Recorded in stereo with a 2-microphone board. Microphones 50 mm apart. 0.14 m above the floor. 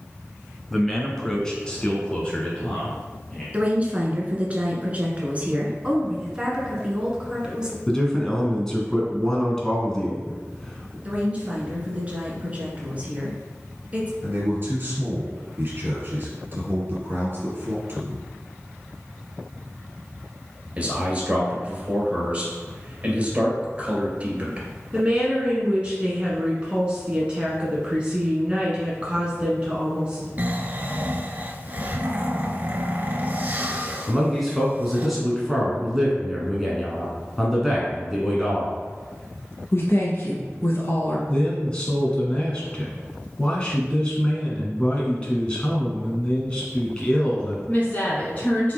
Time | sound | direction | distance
0.7 | a man speaking | centre (ahead or behind) | 1.4 m
3.5 | a woman speaking | 30° right (ahead or behind) | 1.5 m
5.8 | a woman speaking | 15° right (ahead or behind) | 1.6 m
7.9 | a man speaking | 10° left (ahead or behind) | 1.1 m
11.1 | a woman speaking | 30° right (ahead or behind) | 2 m
14.2 | a man speaking | 45° right (ahead or behind) | 2.5 m
20.8 | a man speaking | 25° right (ahead or behind) | 3 m
24.9 | a woman speaking | 20° right (ahead or behind) | 1.2 m
30.4 | snoring | 35° right (ahead or behind) | 0.8 m
34.1 | a man speaking | centre (ahead or behind) | 1.4 m
39.7 | a woman speaking | 50° left (ahead or behind) | 1.8 m
41.3 | a man speaking | 20° left (ahead or behind) | 1.4 m
47.7 | a woman speaking | 30° left (ahead or behind) | 1.5 m